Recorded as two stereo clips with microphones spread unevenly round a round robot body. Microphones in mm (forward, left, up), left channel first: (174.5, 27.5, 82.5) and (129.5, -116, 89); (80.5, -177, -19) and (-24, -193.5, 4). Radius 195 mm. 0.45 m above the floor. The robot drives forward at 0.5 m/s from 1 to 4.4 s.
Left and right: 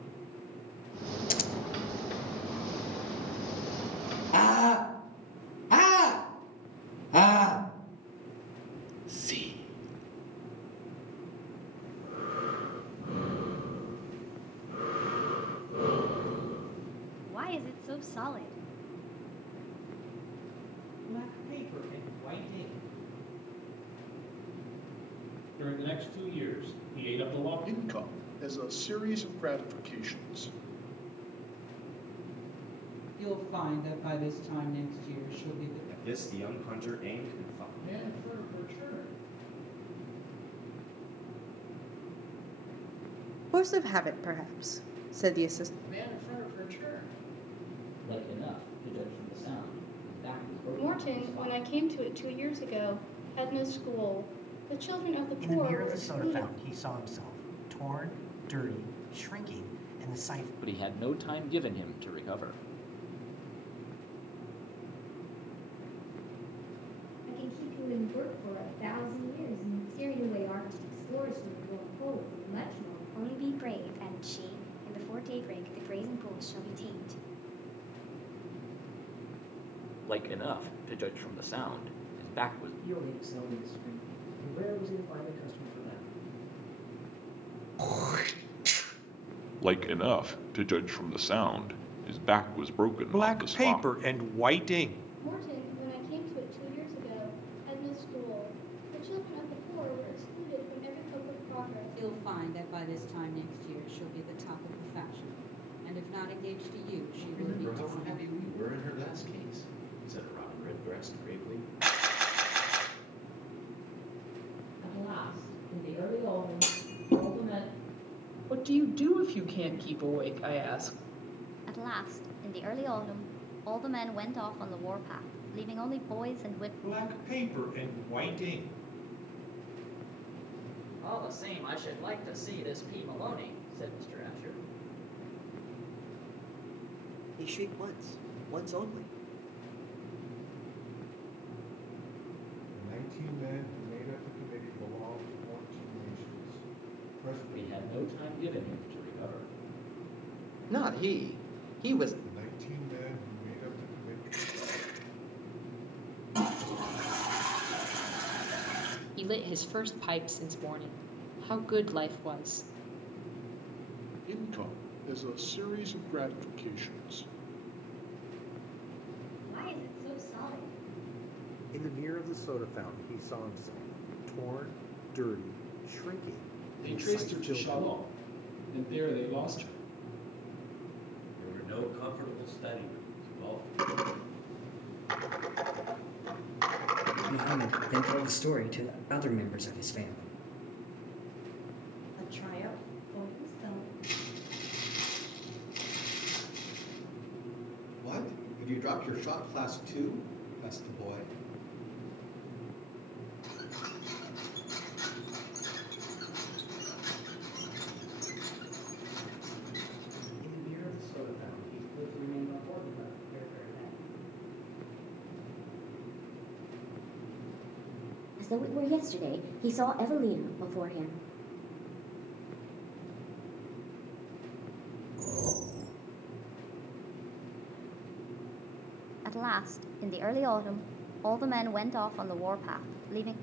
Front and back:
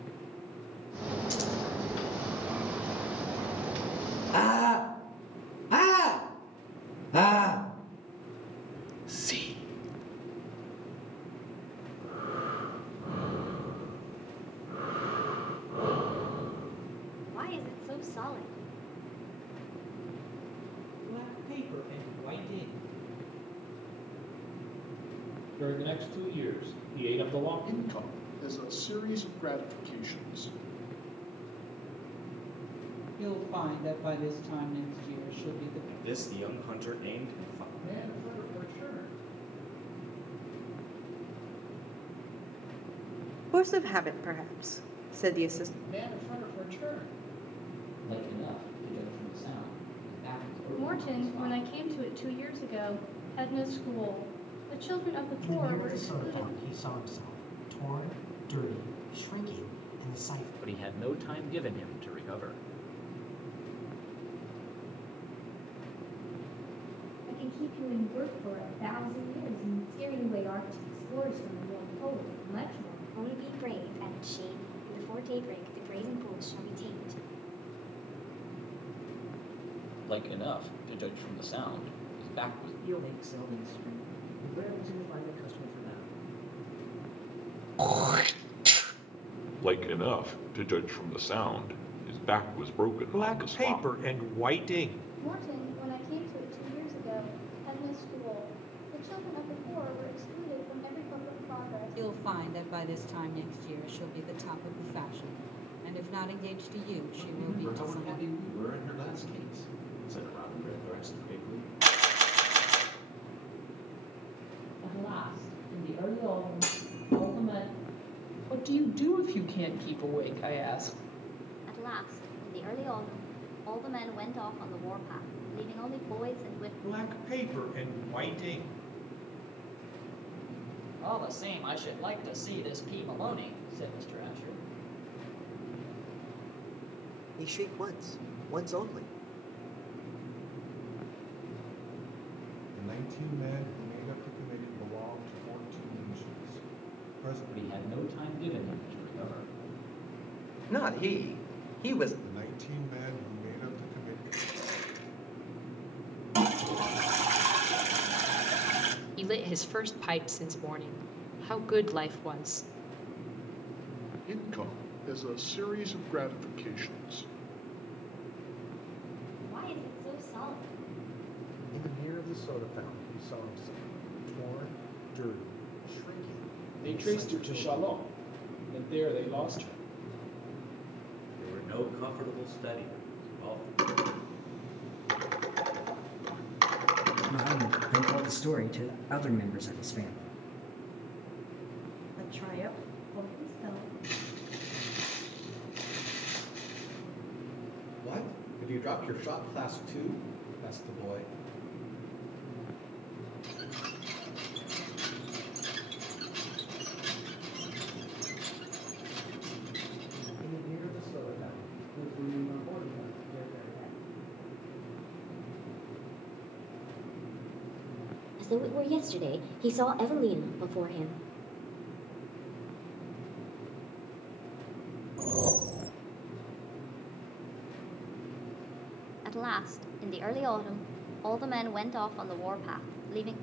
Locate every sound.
1.3 s scissors: 45° left, 0.7 m; by 1.5 s 50° left, 0.6 m
4.3 s a scream: 40° left, 4 m; by 7.6 s 45° left, 4 m
8.8 s whispering: 75° right, 1.7 m
11.8 s breathing: 110° left, 10 m
17.3 s a woman speaking: straight ahead, 1.4 m
21.0 s a man speaking: 150° left, 3.5 m
25.6 s a man speaking: 120° left, 7.5 m
27.6 s a man speaking: 15° right, 3 m
33.2 s a woman speaking: 115° left, 6 m
35.9 s a man speaking: 160° left, 3.5 m
37.8 s a woman speaking: 110° left, 9.5 m
43.5 s a woman speaking: 110° right, 0.7 m
45.8 s a woman speaking: 80° left, 10 m
48.0 s a man speaking: 105° left, 7 m
50.8 s a woman speaking: 35° left, 2.5 m
55.4 s a man speaking: 20° right, 3.5 m
60.6 s a man speaking: 65° left, 0.8 m
67.3 s a woman speaking: 95° left, 2.5 m
73.2 s a woman speaking: 165° left, 1.5 m
80.1 s a man speaking: straight ahead, 1.8 m
82.8 s a man speaking: 140° left, 3 m
87.8 s throat clearing: 120° right, 0.8 m
89.6 s a man speaking: 20° right, 1.0 m
93.1 s a man speaking: 5° right, 0.8 m
95.2 s a woman speaking: 115° left, 10 m
102.0 s a woman speaking: 155° right, 1.5 m
107.2 s a man speaking: 80° left, 7.5 m
111.8 s a camera shutter: 165° left, 1.0 m
114.8 s a woman speaking: 85° left, 9.5 m
116.6 s a clunk: 40° left, 3.5 m
118.5 s a woman speaking: 45° right, 2.5 m
121.7 s a woman speaking: 10° right, 1.1 m
126.8 s a man speaking: 75° left, 4 m
131.0 s a man speaking: straight behind, 3 m
137.4 s a man speaking: 115° right, 0.9 m
142.8 s a man speaking: 165° right, 1.8 m
147.5 s a man speaking: 100° left, 8.5 m
150.7 s a woman speaking: 50° right, 1.8 m
152.2 s a man speaking: 170° right, 1.9 m
154.2 s crushing: 130° left, 7.5 m
156.3 s a toilet flushing: straight behind, 0.6 m
159.2 s a woman speaking: 70° right, 1.2 m
164.3 s a man speaking: 80° right, 1.3 m
169.4 s a woman speaking: 65° left, 7 m
171.7 s a man speaking: 5° left, 1.1 m
176.8 s a man speaking: 100° left, 5 m
181.4 s a man speaking: 130° left, 5 m
183.8 s typing on a keyboard: straight behind, 2.5 m
187.3 s a man speaking: 75° left, 1.6 m
192.2 s a woman speaking: 115° left, 3 m
194.0 s crumpling: 60° left, 5.5 m
198.0 s a man speaking: 55° left, 5 m
203.4 s a squeak: 140° left, 0.5 m
210.4 s a man speaking: 105° left, 5.5 m
211.9 s a man speaking: 100° left, 9 m
218.4 s a woman speaking: 175° right, 1.0 m
225.2 s a whoosh: 125° right, 0.8 m
229.2 s a woman speaking: 60° right, 0.7 m